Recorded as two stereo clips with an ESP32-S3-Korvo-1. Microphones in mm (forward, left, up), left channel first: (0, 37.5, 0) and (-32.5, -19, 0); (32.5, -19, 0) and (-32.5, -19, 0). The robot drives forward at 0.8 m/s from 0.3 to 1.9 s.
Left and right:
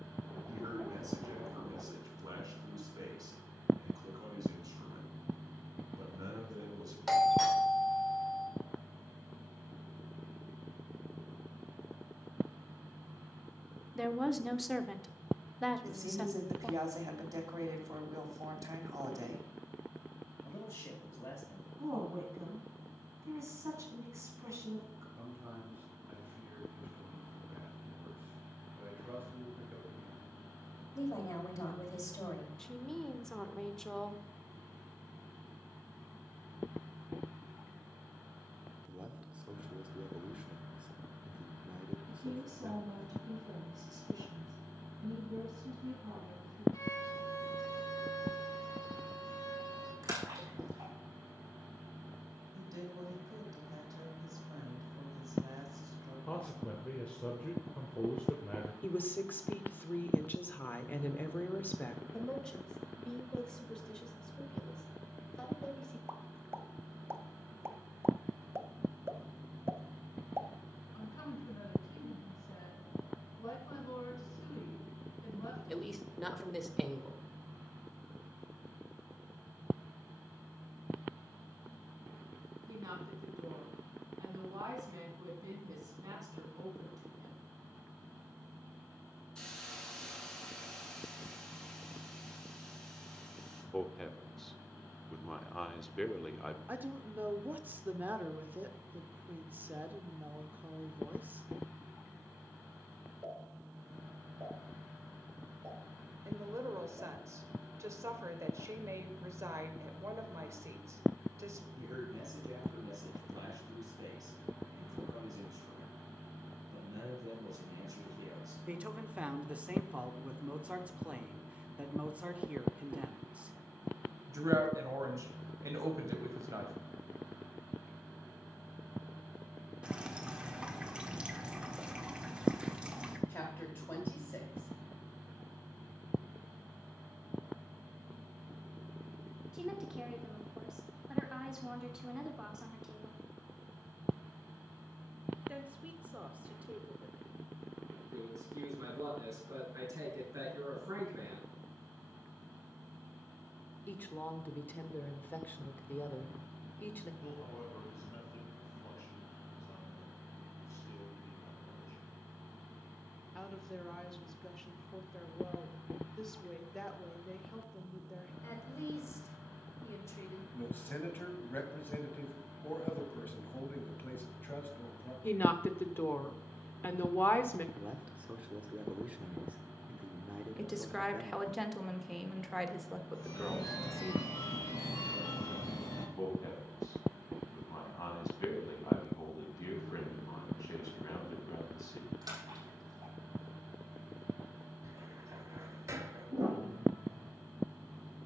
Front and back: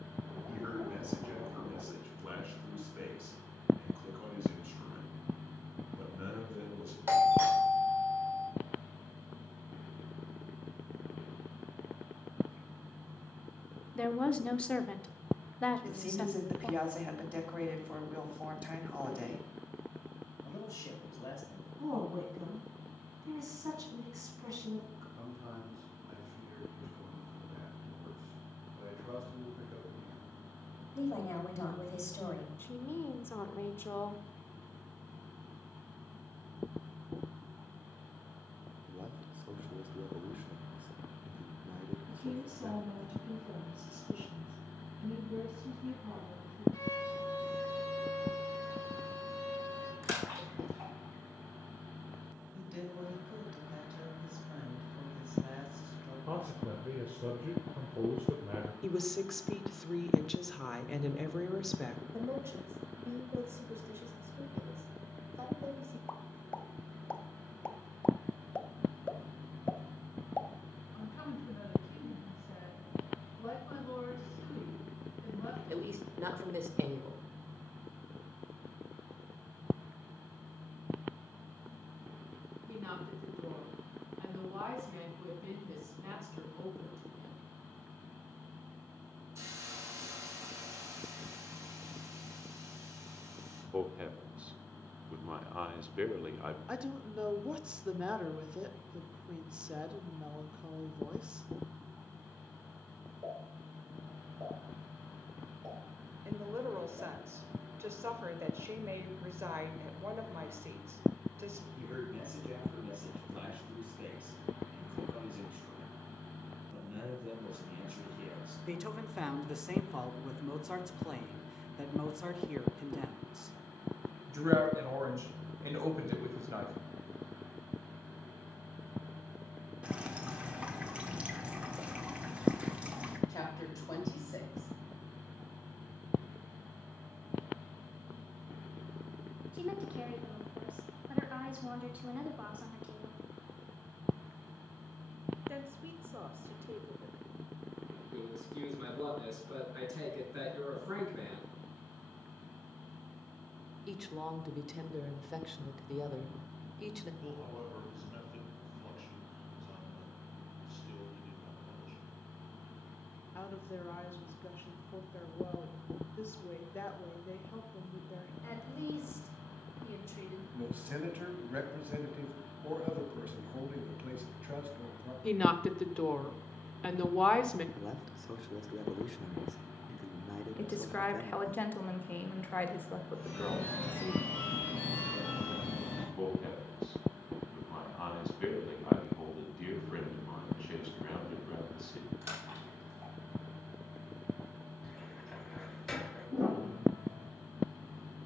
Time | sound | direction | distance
0.5 | a man speaking | 110° right | 4 m
7.1 | a doorbell | 150° left | 2.5 m
13.9 | a woman speaking | 30° right | 0.8 m
15.8 | a woman speaking | 115° right | 2.5 m
20.4 | a man speaking | 35° left | 2 m
21.8 | a woman speaking | 160° right | 3.5 m
25.2 | a man speaking | 175° right | 2.5 m
30.9 | a woman speaking | 40° left | 2.5 m
32.6 | a woman speaking | 15° right | 0.9 m
38.9 | a man speaking | 165° right | 1.1 m
42.1 | a woman speaking | 120° right | 5 m
46.7 | a violin | 40° left | 3.5 m
50.0 | a splash | 140° right | 6 m
52.5 | a woman speaking | 115° right | 3.5 m
56.3 | a man speaking | 125° left | 1.4 m
58.8 | a woman speaking | 80° left | 1.1 m
62.1 | a woman speaking | 135° left | 2 m
66.1 | a pop | 70° right | 0.7 m
70.9 | a woman speaking | 40° left | 3.5 m
75.7 | a man speaking | 150° left | 1.5 m
82.7 | a woman speaking | 135° right | 5 m
89.3 | a hiss | 135° left | 3.5 m
93.7 | a man speaking | 135° left | 0.7 m
96.7 | a woman speaking | 125° right | 0.7 m
103.2 | a pop | 170° right | 5.5 m
106.2 | a woman speaking | 145° right | 1.5 m
111.7 | a man speaking | 115° right | 5.5 m
118.7 | a man speaking | 115° right | 0.8 m
124.3 | a man speaking | 150° right | 2.5 m
129.8 | dripping | 160° right | 1.2 m
133.3 | a woman speaking | 15° left | 1.9 m
139.5 | a woman speaking | 175° left | 1.4 m
145.5 | a woman speaking | 170° right | 1.1 m
148.1 | a man speaking | 150° right | 6 m
153.9 | a woman speaking | 95° left | 1.1 m
157.2 | a man speaking | 90° left | 4 m
163.3 | a woman speaking | 20° right | 1.2 m
168.4 | a woman speaking | 35° left | 2.0 m
170.5 | a man speaking | 115° left | 2 m
175.2 | a woman speaking | 65° left | 0.9 m
177.8 | a man speaking | 90° right | 0.9 m
180.6 | a woman speaking | 30° right | 1.1 m
183.1 | a phone ringing | 70° left | 3.5 m
186.2 | a man speaking | 75° left | 4 m
192.2 | a splash | 130° right | 5.5 m
194.8 | a cupboard door | 85° right | 1.4 m
196.3 | a piano | 150° right | 6 m